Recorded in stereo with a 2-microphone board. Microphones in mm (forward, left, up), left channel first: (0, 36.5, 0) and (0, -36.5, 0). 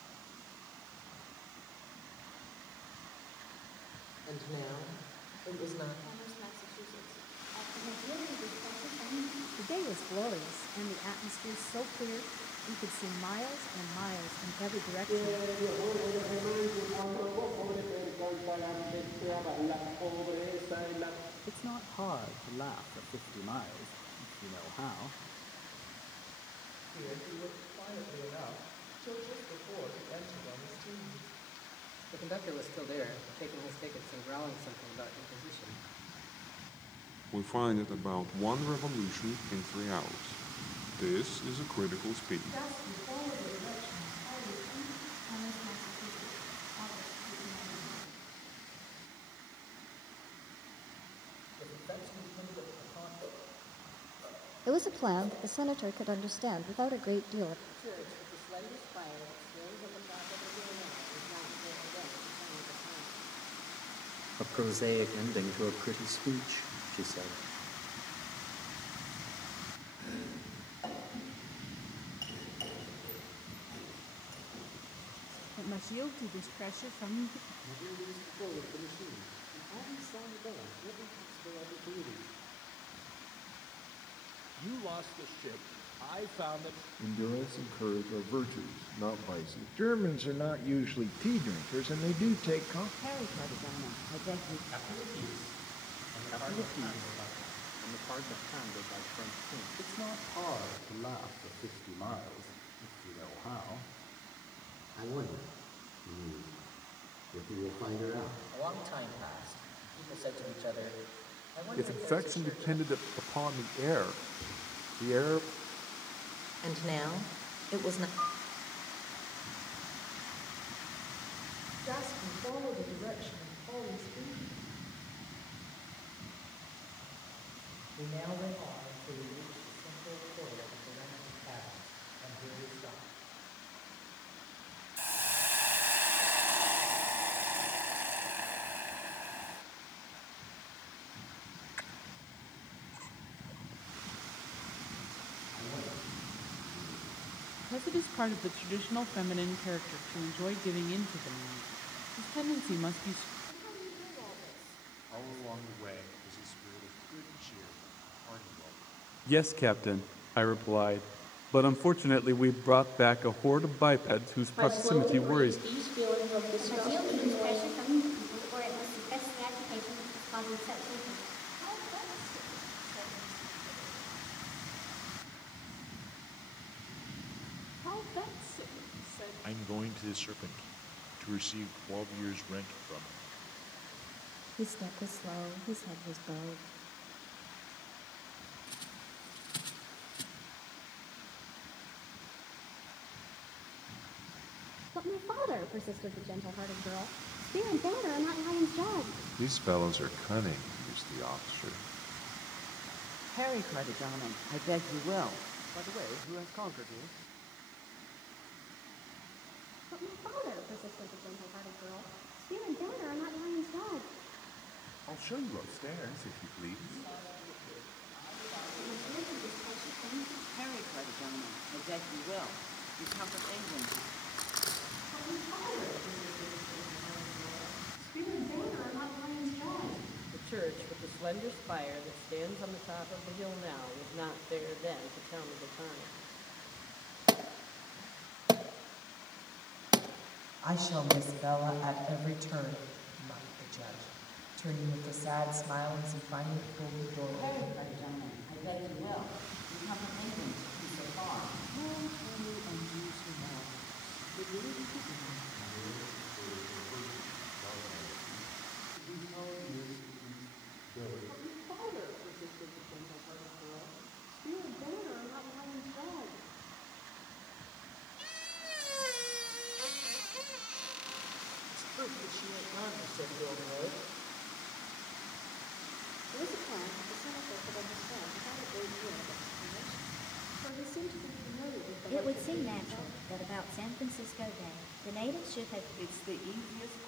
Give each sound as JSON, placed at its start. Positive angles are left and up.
{"t": 4.3, "sound": "a woman speaking", "side_deg": 75, "distance_m": 4.5}
{"t": 6.0, "sound": "a woman speaking", "side_deg": 80, "distance_m": 4.5}
{"t": 7.7, "sound": "a woman speaking", "side_deg": -60, "distance_m": 5.5}
{"t": 9.6, "sound": "a woman speaking", "side_deg": 35, "distance_m": 1.2}
{"t": 15.1, "sound": "laughter", "side_deg": -70, "distance_m": 2.0}
{"t": 21.5, "sound": "a man speaking", "side_deg": 70, "distance_m": 1.1}
{"t": 26.9, "sound": "a woman speaking", "side_deg": 55, "distance_m": 6.5}
{"t": 32.1, "sound": "a man speaking", "side_deg": 40, "distance_m": 3.0}
{"t": 37.3, "sound": "a man speaking", "side_deg": 5, "distance_m": 1.0}
{"t": 42.5, "sound": "a woman speaking", "side_deg": 20, "distance_m": 8.0}
{"t": 45.3, "sound": "a woman speaking", "side_deg": -35, "distance_m": 9.0}
{"t": 51.6, "sound": "a man speaking", "side_deg": 80, "distance_m": 7.5}
{"t": 53.2, "sound": "a whoosh", "side_deg": -70, "distance_m": 3.5}
{"t": 54.7, "sound": "a woman speaking", "side_deg": -70, "distance_m": 0.7}
{"t": 57.7, "sound": "a woman speaking", "side_deg": -70, "distance_m": 3.0}
{"t": 64.4, "sound": "a man speaking", "side_deg": -50, "distance_m": 1.3}
{"t": 70.0, "sound": "chopping", "side_deg": 45, "distance_m": 8.5}
{"t": 75.6, "sound": "a woman speaking", "side_deg": 40, "distance_m": 0.9}
{"t": 77.6, "sound": "a man speaking", "side_deg": 55, "distance_m": 3.0}
{"t": 84.6, "sound": "a man speaking", "side_deg": -75, "distance_m": 1.1}
{"t": 87.0, "sound": "a man speaking", "side_deg": 80, "distance_m": 1.6}
{"t": 89.8, "sound": "a man speaking", "side_deg": 15, "distance_m": 0.8}
{"t": 93.0, "sound": "a woman speaking", "side_deg": 15, "distance_m": 1.4}
{"t": 94.7, "sound": "a man speaking", "side_deg": -10, "distance_m": 8.0}
{"t": 96.3, "sound": "a man speaking", "side_deg": 50, "distance_m": 1.6}
{"t": 99.8, "sound": "a man speaking", "side_deg": 55, "distance_m": 3.0}
{"t": 105.0, "sound": "a man speaking", "side_deg": -65, "distance_m": 3.5}
{"t": 108.5, "sound": "a man speaking", "side_deg": -85, "distance_m": 5.0}
{"t": 111.8, "sound": "a man speaking", "side_deg": -40, "distance_m": 0.7}
{"t": 114.4, "sound": "a thud", "side_deg": 75, "distance_m": 5.0}
{"t": 116.6, "sound": "a woman speaking", "side_deg": 5, "distance_m": 1.5}
{"t": 118.2, "sound": "a piano", "side_deg": 0, "distance_m": 1.7}
{"t": 121.8, "sound": "a woman speaking", "side_deg": 0, "distance_m": 5.5}
{"t": 128.0, "sound": "a man speaking", "side_deg": -30, "distance_m": 5.0}
{"t": 135.0, "sound": "a hiss", "side_deg": -30, "distance_m": 1.6}
{"t": 141.8, "sound": "a squeak", "side_deg": 35, "distance_m": 1.9}
{"t": 145.5, "sound": "a man speaking", "side_deg": 50, "distance_m": 9.5}
{"t": 147.6, "sound": "a woman speaking", "side_deg": 25, "distance_m": 1.1}
{"t": 153.5, "sound": "a woman speaking", "side_deg": 60, "distance_m": 4.5}
{"t": 155.1, "sound": "a man speaking", "side_deg": 0, "distance_m": 2.0}
{"t": 159.3, "sound": "a man speaking", "side_deg": 35, "distance_m": 0.6}
{"t": 164.6, "sound": "a woman speaking", "side_deg": -80, "distance_m": 3.0}
{"t": 166.6, "sound": "a woman speaking", "side_deg": -15, "distance_m": 7.5}
{"t": 171.6, "sound": "a woman speaking", "side_deg": -80, "distance_m": 6.0}
{"t": 177.8, "sound": "a woman speaking", "side_deg": 90, "distance_m": 2.5}
{"t": 179.4, "sound": "a man speaking", "side_deg": -5, "distance_m": 0.8}
{"t": 184.6, "sound": "a woman speaking", "side_deg": -45, "distance_m": 1.3}
{"t": 188.7, "sound": "a bird", "side_deg": 80, "distance_m": 2.5}
{"t": 194.9, "sound": "a woman speaking", "side_deg": -55, "distance_m": 1.0}
{"t": 199.4, "sound": "a man speaking", "side_deg": -60, "distance_m": 1.1}
{"t": 203.3, "sound": "a woman speaking", "side_deg": -45, "distance_m": 1.0}
{"t": 205.8, "sound": "a man speaking", "side_deg": -55, "distance_m": 1.0}
{"t": 209.9, "sound": "a woman speaking", "side_deg": -40, "distance_m": 1.9}
{"t": 215.1, "sound": "a man speaking", "side_deg": 35, "distance_m": 2.0}
{"t": 216.8, "sound": "a man speaking", "side_deg": 85, "distance_m": 9.5}
{"t": 218.8, "sound": "a woman speaking", "side_deg": -75, "distance_m": 5.0}
{"t": 220.5, "sound": "a woman speaking", "side_deg": 10, "distance_m": 2.0}
{"t": 223.1, "sound": "tearing paper", "side_deg": 80, "distance_m": 4.5}
{"t": 225.1, "sound": "a woman speaking", "side_deg": 40, "distance_m": 9.0}
{"t": 230.3, "sound": "a woman speaking", "side_deg": -25, "distance_m": 1.9}
{"t": 237.3, "sound": "an alarm", "side_deg": -70, "distance_m": 0.6}
{"t": 240.6, "sound": "a woman speaking", "side_deg": -55, "distance_m": 7.0}
{"t": 247.4, "sound": "a woman speaking", "side_deg": 80, "distance_m": 9.5}
{"t": 251.7, "sound": "a woman speaking", "side_deg": 85, "distance_m": 2.5}
{"t": 255.5, "sound": "a man speaking", "side_deg": 85, "distance_m": 6.0}
{"t": 261.3, "sound": "a woman speaking", "side_deg": -60, "distance_m": 3.0}
{"t": 268.2, "sound": "a squeak", "side_deg": -15, "distance_m": 0.9}
{"t": 271.7, "sound": "a man speaking", "side_deg": -85, "distance_m": 4.0}
{"t": 276.3, "sound": "a woman speaking", "side_deg": 65, "distance_m": 3.5}
{"t": 282.1, "sound": "a woman speaking", "side_deg": 15, "distance_m": 2.5}
{"t": 286.0, "sound": "a woman speaking", "side_deg": 20, "distance_m": 3.0}